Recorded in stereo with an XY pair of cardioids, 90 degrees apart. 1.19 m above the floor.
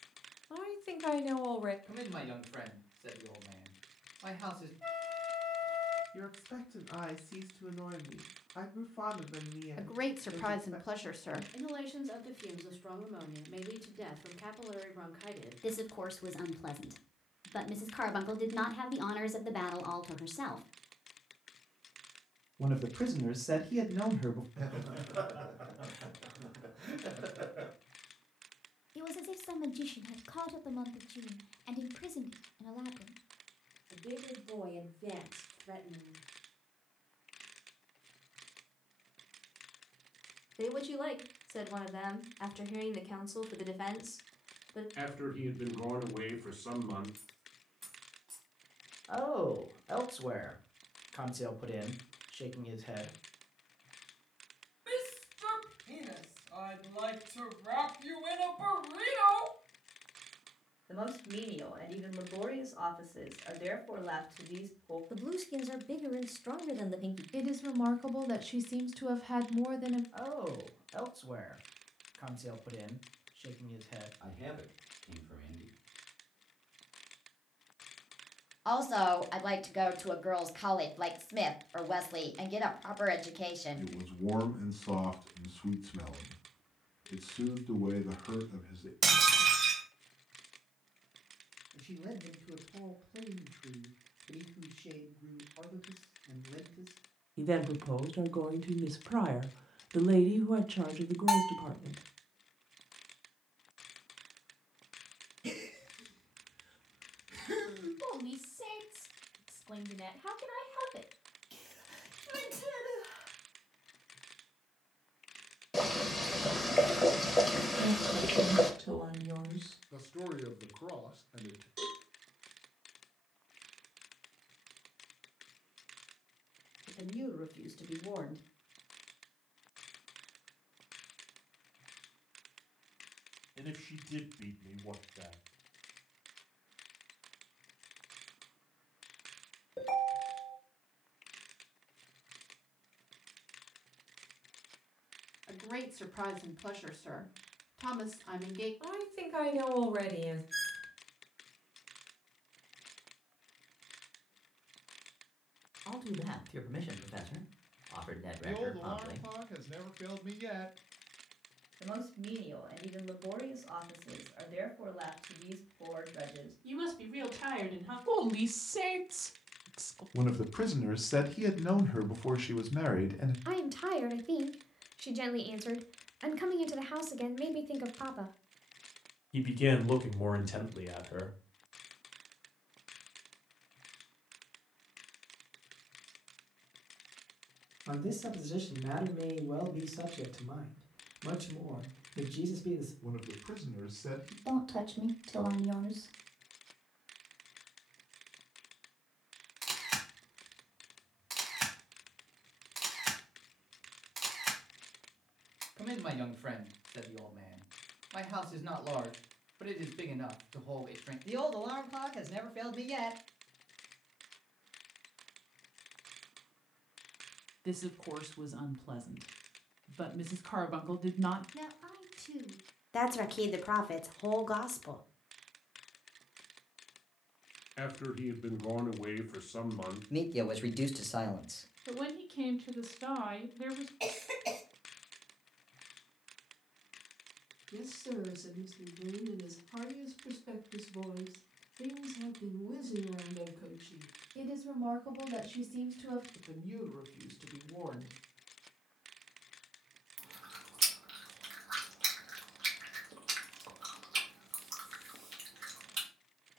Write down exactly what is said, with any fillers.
I think I know already. Come in, my young friend, said the old man. My house is... Your expectant eyes ceased to annoy me. I grew fond of them in the end. A great surprise and pleasure, sir. Inhalations of the fumes of strong ammonia may lead to death from capillary bronchitis. This, of course, was unpleasant. But Missus Carbuncle did not have the honors of the battle all to herself. One of the prisoners said he had known her before. It was as if some magician had caught up the month of June and imprisoned it in a labyrinth. A bearded boy advanced, threatening. Say what you like, said one of them, after hearing the counsel for the defense. But after he had been gone away for some months. Oh, elsewhere, Conseil put in, shaking his head. Mister Penis, I'd like to wrap you in a burrito! The most menial and even laborious offices are therefore left to these poor... The Blueskins are bigger and stronger than the Pinky. It is remarkable that she seems to have had more than a... Oh, elsewhere, Conseil put in, shaking his head. I have it, came from Andy. Also, I'd like to go to a girls' college like Smith or Wesley and get a proper education. It was warm and soft and sweet-smelling. It soothed away the hurt of his... She led him to a tall plane tree, beneath whose shade grew arbutus and lentus. He then proposed our going to Miss Pryor, the lady who had charge of the girls' department. Holy saints! Exclaimed Annette. How can I help it? I did it. Till I'm yours. The story of the cross and it. The mule refused to be warned. And if she did beat me, what then? A great surprise and pleasure, sir. Thomas, I'm engaged. I think I know already. I'll do that, with your permission, Professor, offered Ned Rector promptly. The old alarm clock has never failed me yet. The most menial and even laborious offices are therefore left to these poor drudges. You must be real tired and hungry. Holy saints! One of the prisoners said he had known her before she was married, and... I am tired, I think, she gently answered, and coming into the house again made me think of Papa. He began looking more intently at her. On this supposition, matter may well be subject to mind. Much more, if Jesus be the... One of the prisoners said... Don't touch me till I'm yours. Come in, my young friend, said the old man. My house is not large, but it is big enough to hold a train. The old alarm clock has never failed me yet. This, of course, was unpleasant. But Missus Carbuncle did not... Now, I, too. That's Rakid the Prophet's whole gospel. After he had been gone away for some months... Mithya was reduced to silence. But when he came to the sty, there was... Yes, sir, said Mister Green in his heartiest prospectus voice. Things have been whizzing around Okochi. It is remarkable that she seems to have... But the mule refused to be warned.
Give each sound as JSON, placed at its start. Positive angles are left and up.
{"t": 0.5, "sound": "a woman speaking", "azimuth_deg": 50, "distance_m": 0.5}
{"t": 1.9, "sound": "a man speaking", "azimuth_deg": -65, "distance_m": 1.5}
{"t": 4.8, "sound": "a flute", "azimuth_deg": -15, "distance_m": 1.2}
{"t": 6.1, "sound": "a woman speaking", "azimuth_deg": 40, "distance_m": 0.9}
{"t": 9.8, "sound": "a woman speaking", "azimuth_deg": 30, "distance_m": 0.6}
{"t": 11.5, "sound": "a woman speaking", "azimuth_deg": -10, "distance_m": 1.1}
{"t": 15.6, "sound": "a woman speaking", "azimuth_deg": 35, "distance_m": 0.7}
{"t": 22.6, "sound": "a man speaking", "azimuth_deg": -45, "distance_m": 1.2}
{"t": 24.6, "sound": "laughter", "azimuth_deg": -55, "distance_m": 1.1}
{"t": 28.9, "sound": "a woman speaking", "azimuth_deg": 55, "distance_m": 0.5}
{"t": 33.9, "sound": "a woman speaking", "azimuth_deg": -65, "distance_m": 1.2}
{"t": 40.6, "sound": "a woman speaking", "azimuth_deg": 25, "distance_m": 0.8}
{"t": 45.0, "sound": "a man speaking", "azimuth_deg": -65, "distance_m": 1.7}
{"t": 47.2, "sound": "a dropped coin", "azimuth_deg": -55, "distance_m": 1.5}
{"t": 49.1, "sound": "a man speaking", "azimuth_deg": 10, "distance_m": 0.9}
{"t": 54.9, "sound": "a shout", "azimuth_deg": -65, "distance_m": 1.4}
{"t": 60.9, "sound": "a woman speaking", "azimuth_deg": 5, "distance_m": 1.1}
{"t": 65.1, "sound": "a woman speaking", "azimuth_deg": 0, "distance_m": 0.6}
{"t": 67.3, "sound": "a woman speaking", "azimuth_deg": -15, "distance_m": 0.6}
{"t": 70.1, "sound": "a man speaking", "azimuth_deg": -25, "distance_m": 0.9}
{"t": 74.2, "sound": "a man speaking", "azimuth_deg": -65, "distance_m": 1.6}
{"t": 78.7, "sound": "a woman speaking", "azimuth_deg": 10, "distance_m": 0.7}
{"t": 83.8, "sound": "a man speaking", "azimuth_deg": 5, "distance_m": 1.4}
{"t": 89.0, "sound": "dishes clattering", "azimuth_deg": -60, "distance_m": 0.6}
{"t": 91.7, "sound": "a man speaking", "azimuth_deg": -70, "distance_m": 1.8}
{"t": 97.4, "sound": "a woman speaking", "azimuth_deg": -50, "distance_m": 0.5}
{"t": 101.3, "sound": "a bell", "azimuth_deg": 20, "distance_m": 0.6}
{"t": 105.4, "sound": "a gasp", "azimuth_deg": -55, "distance_m": 1.4}
{"t": 108.0, "sound": "a woman speaking", "azimuth_deg": -5, "distance_m": 0.7}
{"t": 111.5, "sound": "a sneeze", "azimuth_deg": -50, "distance_m": 1.4}
{"t": 115.7, "sound": "boiling", "azimuth_deg": 20, "distance_m": 1.0}
{"t": 117.8, "sound": "a woman speaking", "azimuth_deg": -70, "distance_m": 1.7}
{"t": 119.9, "sound": "a man speaking", "azimuth_deg": 10, "distance_m": 0.8}
{"t": 121.8, "sound": "a cowbell", "azimuth_deg": -70, "distance_m": 1.7}
{"t": 126.9, "sound": "a woman speaking", "azimuth_deg": 60, "distance_m": 0.8}
{"t": 133.6, "sound": "a man speaking", "azimuth_deg": 0, "distance_m": 1.4}
{"t": 139.8, "sound": "a ringtone", "azimuth_deg": 5, "distance_m": 1.3}
{"t": 145.5, "sound": "a woman speaking", "azimuth_deg": -10, "distance_m": 1.0}
{"t": 148.8, "sound": "a woman speaking", "azimuth_deg": -30, "distance_m": 1.2}
{"t": 150.5, "sound": "a squeak", "azimuth_deg": 5, "distance_m": 0.8}
{"t": 155.8, "sound": "a man speaking", "azimuth_deg": 10, "distance_m": 1.0}
{"t": 158.4, "sound": "a woman speaking", "azimuth_deg": -35, "distance_m": 0.7}
{"t": 161.8, "sound": "a woman speaking", "azimuth_deg": -60, "distance_m": 1.0}
{"t": 166.6, "sound": "a woman speaking", "azimuth_deg": -65, "distance_m": 1.4}
{"t": 168.1, "sound": "a woman speaking", "azimuth_deg": -35, "distance_m": 0.5}
{"t": 170.1, "sound": "a man speaking", "azimuth_deg": 20, "distance_m": 0.7}
{"t": 173.4, "sound": "a woman speaking", "azimuth_deg": -35, "distance_m": 0.6}
{"t": 179.3, "sound": "a man speaking", "azimuth_deg": 60, "distance_m": 0.8}
{"t": 187.9, "sound": "a man speaking", "azimuth_deg": -70, "distance_m": 1.7}
{"t": 193.0, "sound": "a man speaking", "azimuth_deg": -40, "distance_m": 1.1}
{"t": 194.4, "sound": "a woman speaking", "azimuth_deg": -50, "distance_m": 1.1}
{"t": 199.6, "sound": "a camera shutter", "azimuth_deg": -35, "distance_m": 0.6}
{"t": 205.8, "sound": "a man speaking", "azimuth_deg": -60, "distance_m": 1.1}
{"t": 211.2, "sound": "a woman speaking", "azimuth_deg": -40, "distance_m": 0.9}
{"t": 217.7, "sound": "a woman speaking", "azimuth_deg": -55, "distance_m": 0.6}
{"t": 221.5, "sound": "a woman speaking", "azimuth_deg": -40, "distance_m": 0.9}
{"t": 222.9, "sound": "a woman speaking", "azimuth_deg": 50, "distance_m": 0.6}
{"t": 227.8, "sound": "a man speaking", "azimuth_deg": 30, "distance_m": 0.9}
{"t": 230.1, "sound": "a man speaking", "azimuth_deg": 5, "distance_m": 0.6}
{"t": 231.9, "sound": "a woman speaking", "azimuth_deg": -35, "distance_m": 0.9}
{"t": 234.0, "sound": "a cough", "azimuth_deg": -35, "distance_m": 1.4}
{"t": 237.7, "sound": "a woman speaking", "azimuth_deg": -70, "distance_m": 1.8}
{"t": 244.3, "sound": "a woman speaking", "azimuth_deg": -65, "distance_m": 1.2}
{"t": 246.3, "sound": "a woman speaking", "azimuth_deg": -10, "distance_m": 1.3}
{"t": 250.2, "sound": "chewing", "azimuth_deg": -65, "distance_m": 1.0}